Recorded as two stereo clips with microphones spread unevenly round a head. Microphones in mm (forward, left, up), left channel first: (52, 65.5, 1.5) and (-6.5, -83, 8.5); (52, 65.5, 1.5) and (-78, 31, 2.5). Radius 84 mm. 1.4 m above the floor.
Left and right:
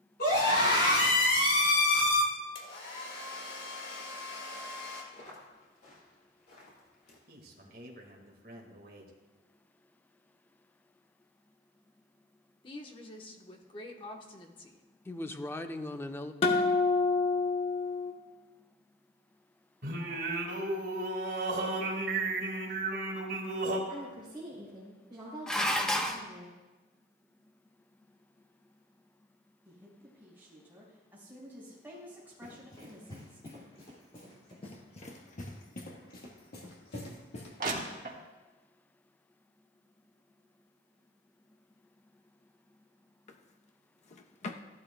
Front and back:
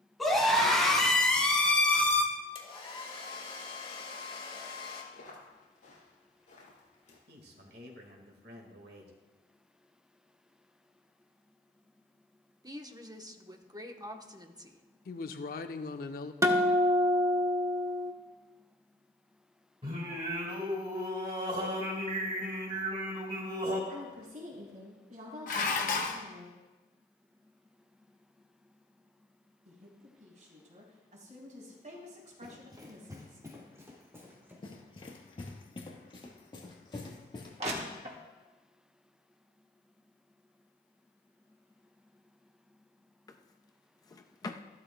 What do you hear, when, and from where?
0.2 s a scream: 105° left, 5.5 m; by 2.3 s 90° left, 2.5 m
2.5 s a hair dryer: 60° left, 2 m
5.1 s footsteps: 25° left, 4 m; by 7.2 s 45° left, 4 m
7.3 s a man speaking: 155° right, 1.8 m
12.6 s a woman speaking: 130° left, 1.0 m
15.1 s a woman speaking: 5° right, 0.7 m
16.4 s a guitar: 125° left, 1.2 m
19.8 s singing: 110° right, 3 m
23.9 s a woman speaking: 165° left, 3.5 m
25.5 s dishes clattering: 20° right, 0.9 m
29.6 s a woman speaking: 170° left, 3.5 m
32.4 s running footsteps: 145° left, 3 m; by 34.5 s 120° left, 5 m
34.6 s running footsteps: 35° left, 1.6 m; by 37.5 s 65° left, 3 m
37.6 s crushing: 130° right, 1.4 m
43.3 s a drawer: 60° left, 0.7 m